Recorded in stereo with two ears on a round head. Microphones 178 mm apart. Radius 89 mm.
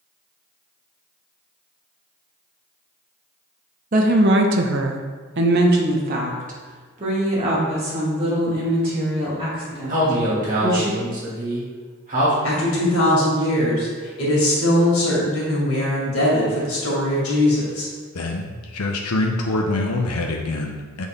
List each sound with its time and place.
3.9 s a woman speaking: 40° right (ahead or behind), 0.8 m; by 10.9 s 25° right (ahead or behind), 4 m
9.9 s a man speaking: 45° right (ahead or behind), 2 m
12.4 s a woman speaking: 75° left (ahead or behind), 2 m
18.1 s a man speaking: 85° left, 0.6 m